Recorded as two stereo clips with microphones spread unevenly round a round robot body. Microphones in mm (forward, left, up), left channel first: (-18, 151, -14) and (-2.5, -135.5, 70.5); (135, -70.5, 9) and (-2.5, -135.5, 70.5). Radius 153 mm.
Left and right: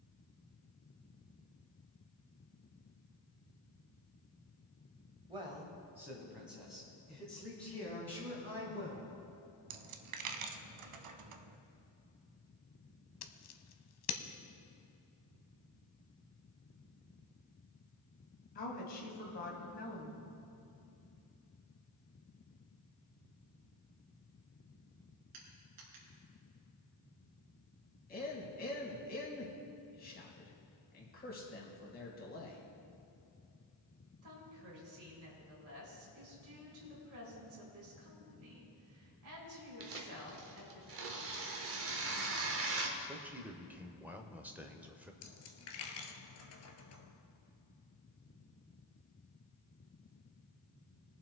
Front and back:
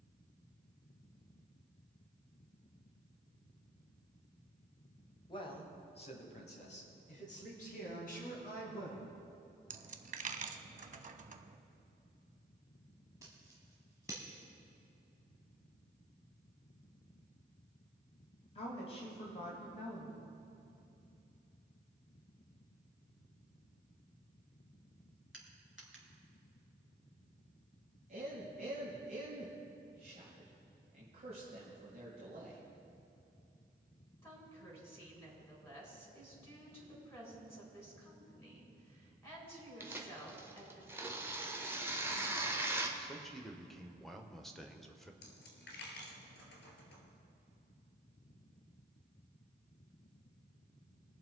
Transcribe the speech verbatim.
Well, said the princess, if it sleeps here, I'm sure I won't. How had she forgotten Helen? In, in, in, he shouted, and cursed them for their delay. Some courtesy, nevertheless, is due to the presence of this company, and to yourself at the French either became wild Mustangs or fell.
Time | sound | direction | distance
5.3 | a man speaking | 5° right | 1.6 m
9.7 | a dropped coin | 115° right | 0.7 m
13.2 | scissors | 125° left | 0.8 m
18.6 | a woman speaking | 50° left | 2.5 m
25.3 | crushing | 65° right | 3 m
28.1 | a man speaking | 140° left | 3 m
34.2 | a woman speaking | 40° right | 4 m
39.8 | tearing paper | 55° right | 1.4 m
43.0 | a man speaking | 30° left | 0.8 m
45.2 | a dropped coin | 50° left | 1.3 m